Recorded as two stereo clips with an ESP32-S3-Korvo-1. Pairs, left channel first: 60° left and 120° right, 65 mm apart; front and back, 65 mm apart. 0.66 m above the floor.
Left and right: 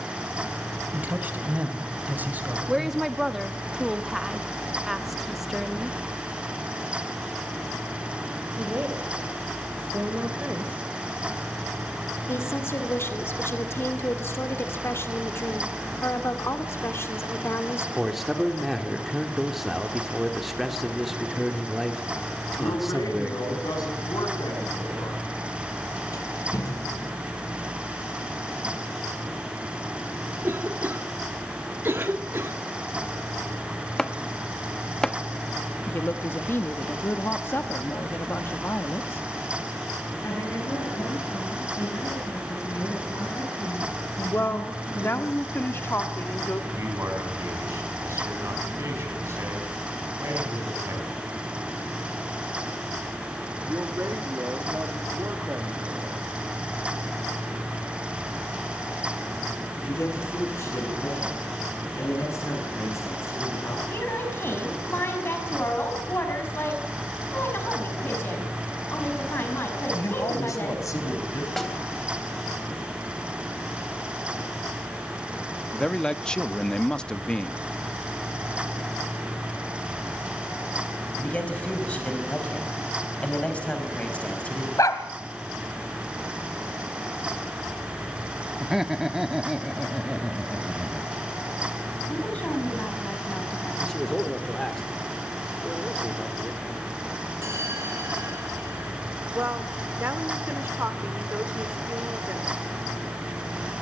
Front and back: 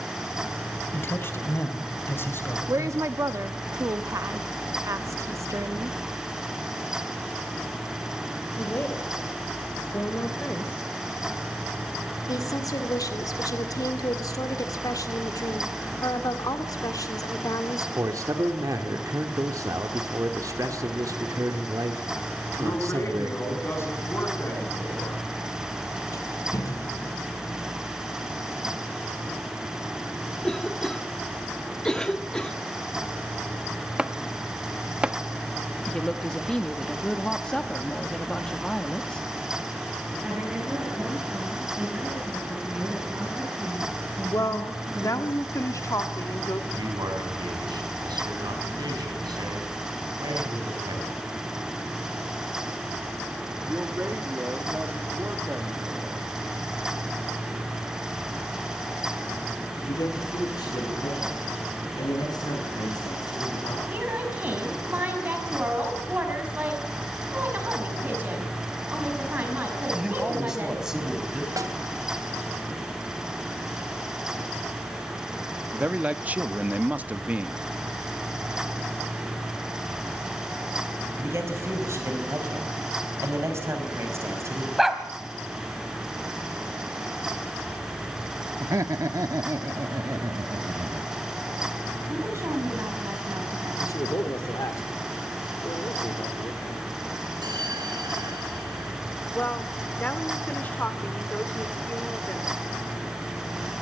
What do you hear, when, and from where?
0.9 s a man speaking: 55° right, 3 m
2.7 s a woman speaking: 160° left, 0.8 m
8.6 s a woman speaking: 60° right, 2.5 m
12.3 s a woman speaking: 10° left, 2.0 m
18.0 s a man speaking: 155° left, 2 m
22.6 s a man speaking: 50° left, 5 m
26.1 s a rattle: 35° left, 5 m
30.4 s a cough: 75° right, 1.2 m
34.0 s chopping: 125° left, 0.9 m
35.9 s a woman speaking: 65° left, 1.2 m
40.2 s a woman speaking: 100° left, 9 m
44.3 s a woman speaking: 10° left, 1.8 m
46.7 s a man speaking: 170° right, 5.5 m
53.6 s a man speaking: 145° right, 1.3 m
59.8 s a man speaking: 10° left, 10 m
63.9 s a woman speaking: 115° left, 5.5 m
69.9 s a man speaking: 95° left, 4.5 m
71.6 s a snare drum: 145° left, 2.5 m
75.7 s a man speaking: 130° left, 0.6 m
81.2 s a man speaking: 130° left, 5 m
84.8 s a dog barking: 95° left, 1.9 m
88.6 s laughter: 160° left, 1.1 m
92.1 s a woman speaking: 130° left, 4.5 m
93.8 s a man speaking: 20° right, 2 m
97.4 s a bell: 170° right, 5 m
99.3 s a woman speaking: 65° right, 1.7 m